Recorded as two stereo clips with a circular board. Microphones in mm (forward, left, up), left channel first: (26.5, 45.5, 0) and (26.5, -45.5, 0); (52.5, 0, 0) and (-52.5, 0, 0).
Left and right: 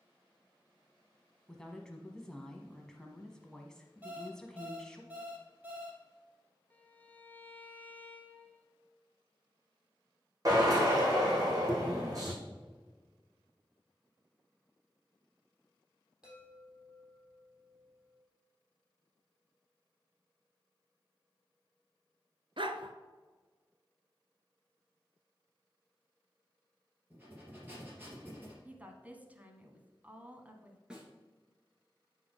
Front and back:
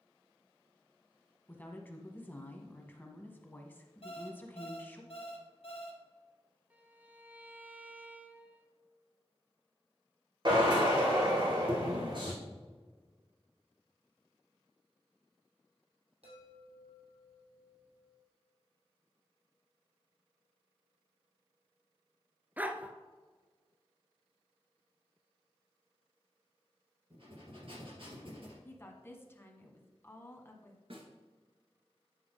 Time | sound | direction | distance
1.5 | a woman speaking | 20° left | 1.0 m
4.0 | an alarm clock | 20° right | 1.8 m
6.7 | a violin | 135° left | 0.9 m
10.4 | a drill | 140° right | 3.5 m
16.2 | a chime | 175° right | 3.5 m
22.6 | a dog barking | 105° right | 0.6 m
27.1 | breathing | 155° right | 3 m
28.6 | a woman speaking | 40° right | 1.1 m
30.9 | a snare drum | 170° right | 1.7 m